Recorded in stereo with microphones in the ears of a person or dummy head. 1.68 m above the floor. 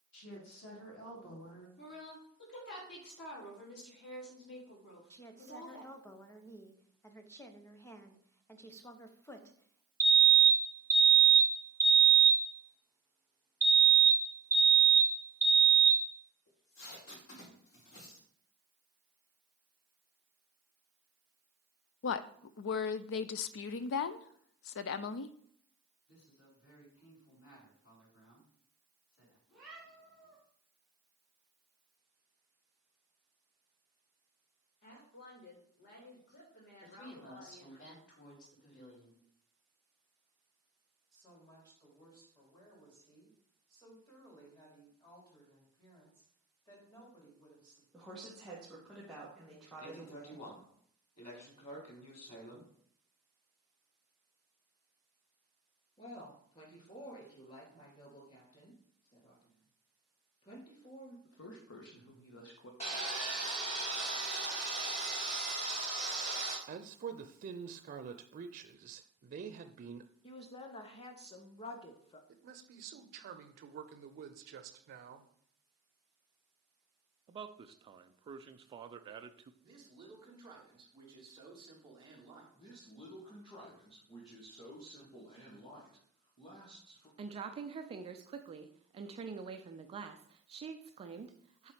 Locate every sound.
0.1 s a woman speaking: 75° left (ahead or behind), 4.5 m
1.8 s a woman speaking: 80° left, 3.5 m
5.1 s a woman speaking: 10° left (ahead or behind), 0.9 m
10.0 s a fire alarm: 20° right (ahead or behind), 2.5 m
16.5 s tape being pulled: 80° left, 4 m
22.0 s a woman speaking: 70° left (ahead or behind), 0.5 m
26.1 s a man speaking: 85° left, 4.5 m
29.5 s a cat meowing: centre (ahead or behind), 1.9 m
34.8 s a woman speaking: 50° left (ahead or behind), 3 m
36.8 s a woman speaking: 85° left, 4.5 m
41.1 s a woman speaking: 15° left (ahead or behind), 3 m
47.9 s a woman speaking: 10° right (ahead or behind), 1.6 m
49.8 s a man speaking: 50° left (ahead or behind), 3 m
56.0 s a woman speaking: 45° left (ahead or behind), 3.5 m
61.2 s a man speaking: 70° left (ahead or behind), 1.4 m
62.8 s sawing: 25° left (ahead or behind), 0.9 m
66.7 s a man speaking: 35° right (ahead or behind), 0.5 m
70.2 s a woman speaking: 25° left (ahead or behind), 1.0 m
72.3 s a man speaking: 50° right (ahead or behind), 0.7 m
77.3 s a man speaking: 30° right (ahead or behind), 0.5 m
79.6 s a man speaking: 30° right (ahead or behind), 2 m
82.5 s a man speaking: 20° left (ahead or behind), 1.5 m
87.2 s a woman speaking: 40° right (ahead or behind), 0.5 m